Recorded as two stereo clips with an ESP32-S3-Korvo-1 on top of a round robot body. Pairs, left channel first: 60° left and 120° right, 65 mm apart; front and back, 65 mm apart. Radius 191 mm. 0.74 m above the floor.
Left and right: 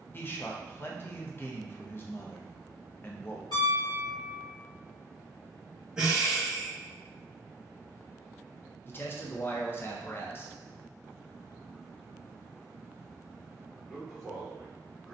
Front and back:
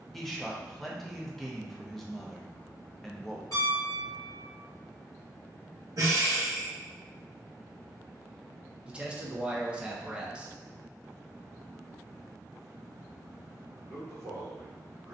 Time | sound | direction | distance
0.1 | a man speaking | 85° left | 0.7 m
3.5 | a piano | 40° left | 0.6 m
6.0 | breathing | 160° left | 1.2 m
8.9 | a man speaking | 110° left | 0.7 m
13.9 | a man speaking | 150° left | 1.4 m